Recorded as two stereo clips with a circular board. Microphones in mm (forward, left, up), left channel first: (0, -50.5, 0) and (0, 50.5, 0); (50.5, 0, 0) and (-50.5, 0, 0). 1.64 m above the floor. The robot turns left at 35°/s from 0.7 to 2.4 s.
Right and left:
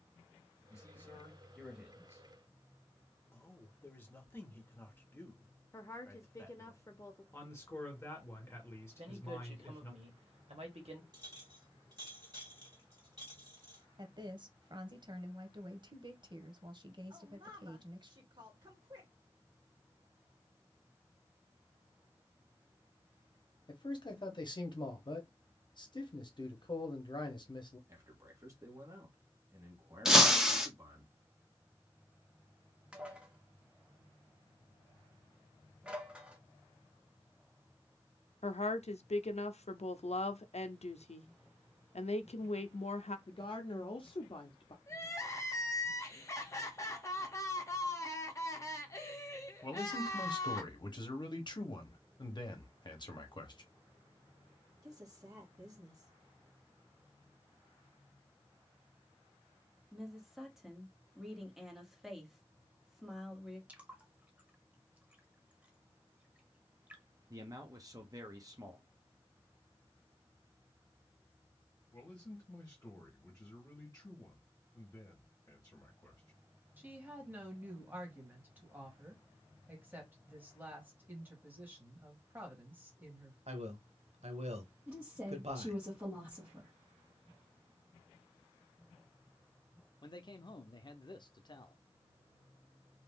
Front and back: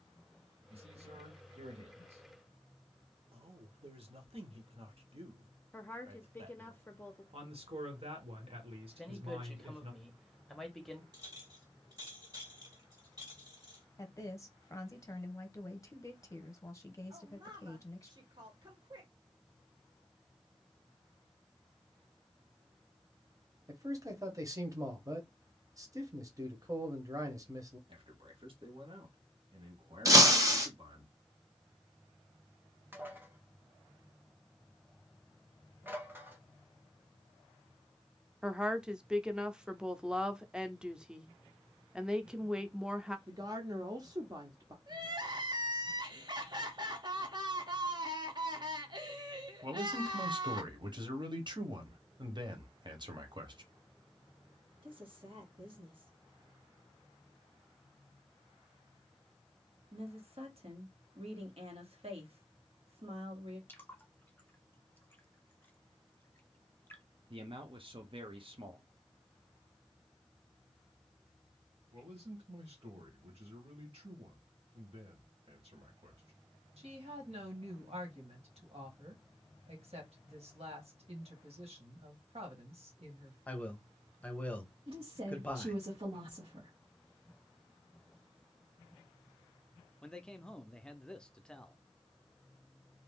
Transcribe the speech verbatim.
You see, son, you're ridiculous. Oh, there is nothing he cannot do. Her heart right, is big enough for both of them. On the score of that one, at least. Jenny Good should come with me. I might begin... At this, Phronsie turned and wiped away two big tears while she gazed oh, up at Mama, the cage and ex- she called, come quick. At first I thought they seemed small, but stiffness due to cold and dryness missed them. After breakfast they went out and inquired about the barn. Her heart is big enough for both love and duty, and they can wait more ha- The gardener also binds by. Well, listen to my story, which is a really true one, and then answer my question. It's a sad business. Missus Sutton, reading Anna's face, smiled with... The amount was so very small. Well, listen to my story, which is a really true one, and then answer my question. She had no new argument to offer, except this last interposition of Providence in her... I will. I will. It is said Goodbye. She was a philosopher. When they came home, they had this to tell.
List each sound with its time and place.
0.7 s a man speaking: 150° right, 1.8 m; by 2.3 s 155° left, 1.8 m
3.3 s a man speaking: 160° right, 1.1 m
5.7 s a woman speaking: 55° right, 0.6 m
7.3 s a man speaking: 155° right, 1.7 m
8.9 s a man speaking: 85° left, 1.3 m
11.1 s a clink: 135° left, 2.5 m
14.0 s a woman speaking: 55° left, 0.8 m
17.1 s a woman speaking: 135° left, 1.9 m
23.7 s a man speaking: 125° right, 0.9 m
27.9 s a man speaking: 150° left, 1.4 m
30.1 s breaking glass: 170° left, 0.9 m
32.9 s dishes clattering: 150° left, 0.8 m
38.4 s a woman speaking: 95° right, 0.5 m
43.3 s a woman speaking: 125° right, 0.6 m
44.9 s crying: 145° right, 0.8 m
49.6 s a man speaking: 135° right, 0.9 m
54.8 s a woman speaking: 145° left, 1.5 m
59.9 s a woman speaking: 175° left, 1.3 m
63.7 s a splash: 40° left, 0.9 m
67.3 s a man speaking: 145° left, 0.7 m
71.9 s a man speaking: 145° right, 1.1 m
76.8 s a woman speaking: 160° left, 1.7 m
83.5 s a man speaking: 75° left, 1.0 m
84.9 s a woman speaking: 155° left, 1.3 m
90.0 s a man speaking: 80° right, 0.5 m